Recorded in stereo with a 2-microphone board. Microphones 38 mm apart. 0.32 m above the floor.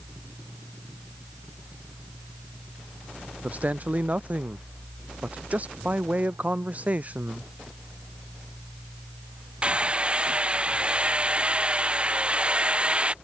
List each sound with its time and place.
3.4 s a man speaking: 40° right (ahead or behind)
9.6 s hammering: 30° right (ahead or behind)